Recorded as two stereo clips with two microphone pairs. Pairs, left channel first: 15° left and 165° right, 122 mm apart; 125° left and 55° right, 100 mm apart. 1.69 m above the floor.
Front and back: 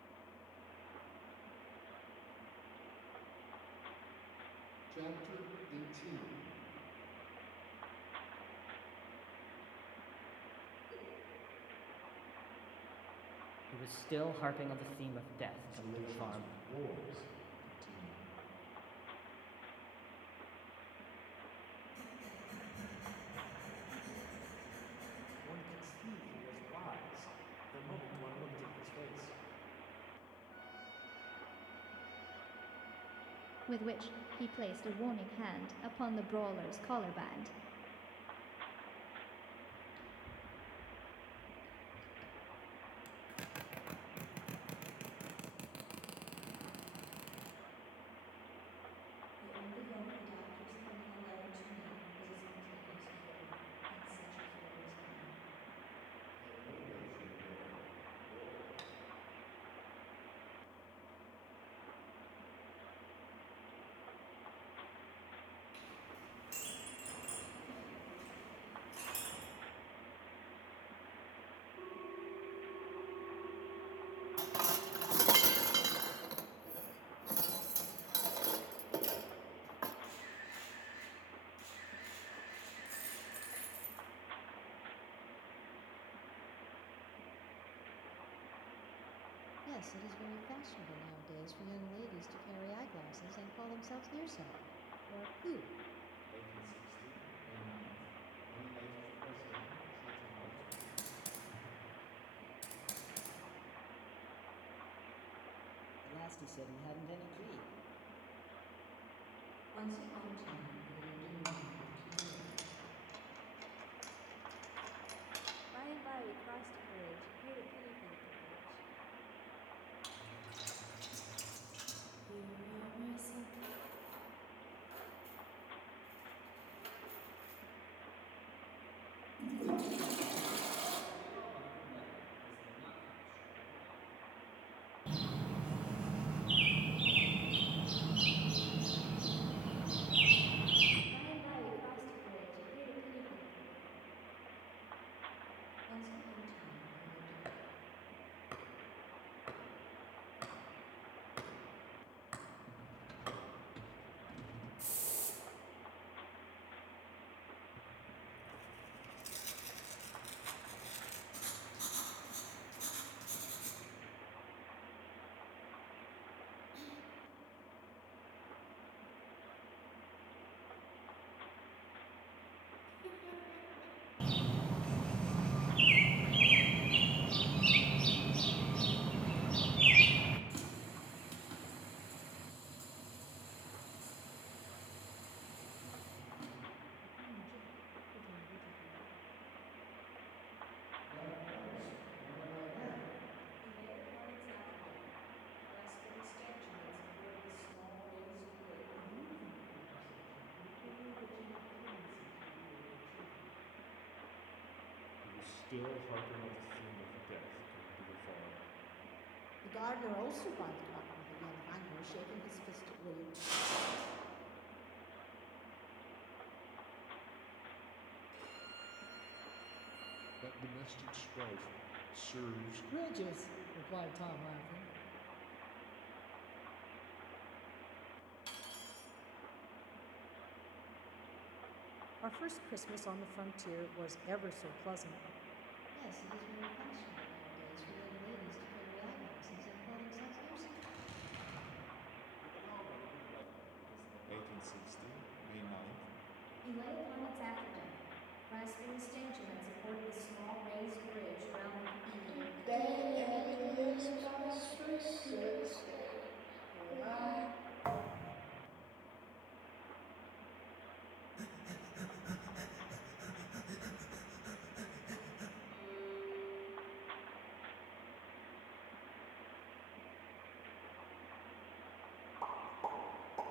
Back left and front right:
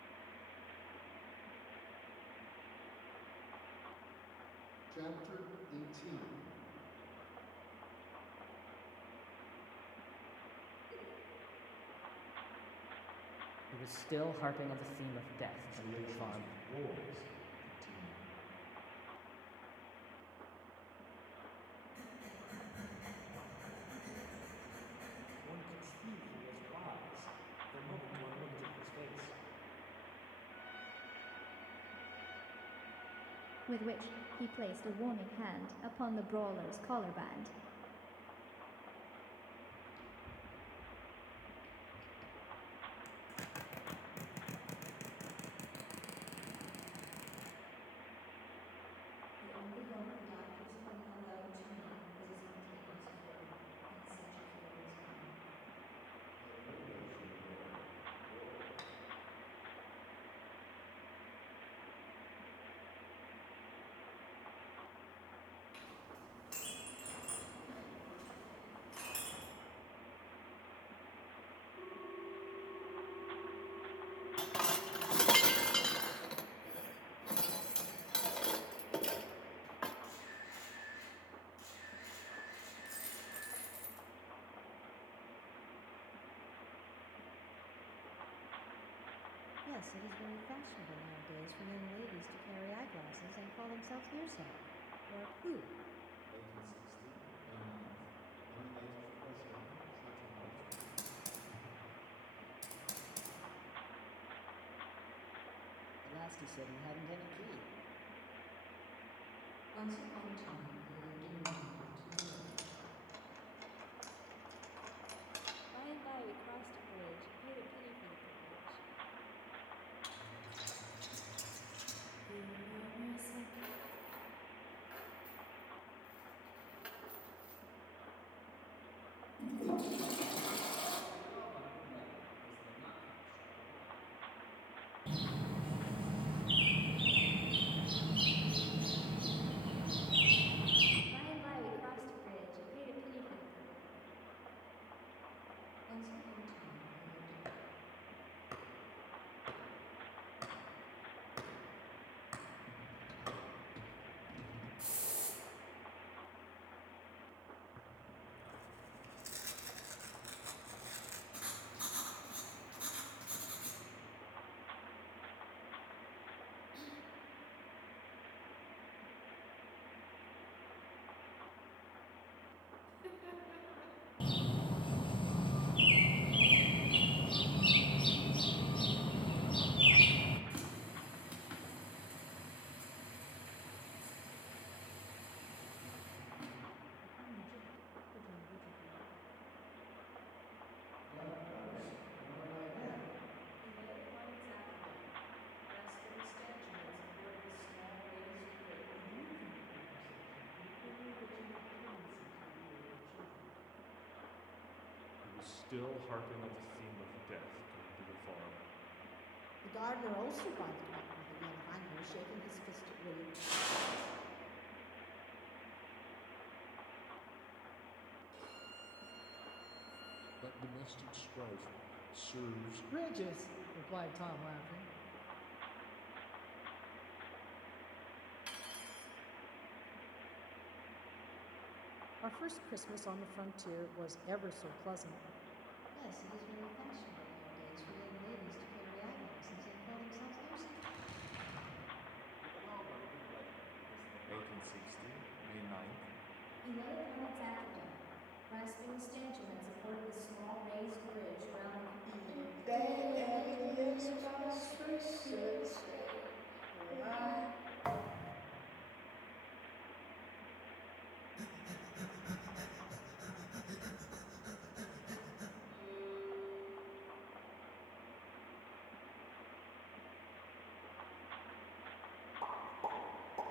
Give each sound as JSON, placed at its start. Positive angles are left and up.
{"t": 4.9, "sound": "a man speaking", "azimuth_deg": 170, "distance_m": 2.5}
{"t": 10.9, "sound": "a giggle", "azimuth_deg": -70, "distance_m": 4.0}
{"t": 13.7, "sound": "a man speaking", "azimuth_deg": 85, "distance_m": 0.8}
{"t": 15.7, "sound": "a man speaking", "azimuth_deg": -115, "distance_m": 2.0}
{"t": 21.9, "sound": "breathing", "azimuth_deg": 20, "distance_m": 5.5}
{"t": 25.4, "sound": "a man speaking", "azimuth_deg": -45, "distance_m": 2.0}
{"t": 30.5, "sound": "a trumpet", "azimuth_deg": 60, "distance_m": 2.0}
{"t": 33.7, "sound": "a woman speaking", "azimuth_deg": -85, "distance_m": 0.5}
{"t": 39.7, "sound": "running footsteps", "azimuth_deg": 165, "distance_m": 3.0}
{"t": 43.0, "sound": "a zipper", "azimuth_deg": 130, "distance_m": 0.7}
{"t": 49.4, "sound": "a woman speaking", "azimuth_deg": 60, "distance_m": 8.0}
{"t": 56.4, "sound": "a man speaking", "azimuth_deg": 145, "distance_m": 6.5}
{"t": 58.8, "sound": "tapping", "azimuth_deg": 0, "distance_m": 1.6}
{"t": 65.7, "sound": "a clink", "azimuth_deg": 40, "distance_m": 7.5}
{"t": 71.7, "sound": "a ringtone", "azimuth_deg": 180, "distance_m": 4.0}
{"t": 74.4, "sound": "dishes clattering", "azimuth_deg": -160, "distance_m": 0.8}
{"t": 80.0, "sound": "a camera shutter", "azimuth_deg": 75, "distance_m": 8.0}
{"t": 82.8, "sound": "a dropped coin", "azimuth_deg": -140, "distance_m": 3.0}
{"t": 89.7, "sound": "a woman speaking", "azimuth_deg": -5, "distance_m": 0.7}
{"t": 96.3, "sound": "a man speaking", "azimuth_deg": -85, "distance_m": 3.5}
{"t": 100.7, "sound": "typing on a keyboard", "azimuth_deg": -15, "distance_m": 2.5}
{"t": 106.0, "sound": "a man speaking", "azimuth_deg": -20, "distance_m": 0.8}
{"t": 109.7, "sound": "a woman speaking", "azimuth_deg": 90, "distance_m": 5.5}
{"t": 111.5, "sound": "keys jangling", "azimuth_deg": -105, "distance_m": 1.2}
{"t": 115.7, "sound": "a woman speaking", "azimuth_deg": 130, "distance_m": 1.0}
{"t": 120.0, "sound": "a splash", "azimuth_deg": -75, "distance_m": 3.0}
{"t": 122.0, "sound": "singing", "azimuth_deg": -125, "distance_m": 2.5}
{"t": 123.5, "sound": "a rattle", "azimuth_deg": -130, "distance_m": 1.9}
{"t": 129.4, "sound": "a toilet flushing", "azimuth_deg": 155, "distance_m": 1.6}
{"t": 131.1, "sound": "a man speaking", "azimuth_deg": 170, "distance_m": 8.0}
{"t": 135.1, "sound": "a bird", "azimuth_deg": -85, "distance_m": 1.2}
{"t": 141.1, "sound": "a woman speaking", "azimuth_deg": 35, "distance_m": 2.5}
{"t": 145.9, "sound": "a woman speaking", "azimuth_deg": 165, "distance_m": 7.5}
{"t": 147.4, "sound": "chopping", "azimuth_deg": -95, "distance_m": 2.0}
{"t": 152.7, "sound": "cutlery clinking", "azimuth_deg": -80, "distance_m": 1.4}
{"t": 154.8, "sound": "a hiss", "azimuth_deg": 25, "distance_m": 2.5}
{"t": 157.8, "sound": "tearing paper", "azimuth_deg": 5, "distance_m": 1.1}
{"t": 161.3, "sound": "writing", "azimuth_deg": 20, "distance_m": 2.5}
{"t": 166.7, "sound": "whispering", "azimuth_deg": 165, "distance_m": 1.3}
{"t": 172.8, "sound": "laughter", "azimuth_deg": 20, "distance_m": 5.0}
{"t": 174.2, "sound": "a bird", "azimuth_deg": 95, "distance_m": 0.6}
{"t": 180.5, "sound": "a running tap", "azimuth_deg": -130, "distance_m": 2.0}
{"t": 187.0, "sound": "a woman speaking", "azimuth_deg": -170, "distance_m": 1.1}
{"t": 191.1, "sound": "a man speaking", "azimuth_deg": 115, "distance_m": 7.5}
{"t": 193.6, "sound": "a woman speaking", "azimuth_deg": 50, "distance_m": 5.0}
{"t": 198.9, "sound": "a woman speaking", "azimuth_deg": 170, "distance_m": 2.5}
{"t": 205.2, "sound": "a man speaking", "azimuth_deg": 30, "distance_m": 1.1}
{"t": 209.6, "sound": "a woman speaking", "azimuth_deg": 70, "distance_m": 1.3}
{"t": 213.3, "sound": "crumpling", "azimuth_deg": 145, "distance_m": 6.0}
{"t": 218.3, "sound": "a violin", "azimuth_deg": 75, "distance_m": 6.5}
{"t": 220.4, "sound": "a man speaking", "azimuth_deg": 95, "distance_m": 0.8}
{"t": 222.9, "sound": "a man speaking", "azimuth_deg": 45, "distance_m": 0.6}
{"t": 228.5, "sound": "cutlery clinking", "azimuth_deg": 15, "distance_m": 1.4}
{"t": 232.2, "sound": "a woman speaking", "azimuth_deg": -100, "distance_m": 0.6}
{"t": 235.9, "sound": "a woman speaking", "azimuth_deg": 170, "distance_m": 2.5}
{"t": 240.8, "sound": "a squeak", "azimuth_deg": 160, "distance_m": 4.5}
{"t": 242.4, "sound": "a man speaking", "azimuth_deg": 20, "distance_m": 2.5}
{"t": 244.3, "sound": "a man speaking", "azimuth_deg": 15, "distance_m": 1.1}
{"t": 246.6, "sound": "a woman speaking", "azimuth_deg": -100, "distance_m": 4.5}
{"t": 252.1, "sound": "singing", "azimuth_deg": -115, "distance_m": 1.1}
{"t": 257.8, "sound": "a thud", "azimuth_deg": -135, "distance_m": 1.0}
{"t": 261.4, "sound": "breathing", "azimuth_deg": -100, "distance_m": 1.2}
{"t": 265.7, "sound": "a violin", "azimuth_deg": -85, "distance_m": 5.5}
{"t": 272.4, "sound": "a pop", "azimuth_deg": -70, "distance_m": 3.5}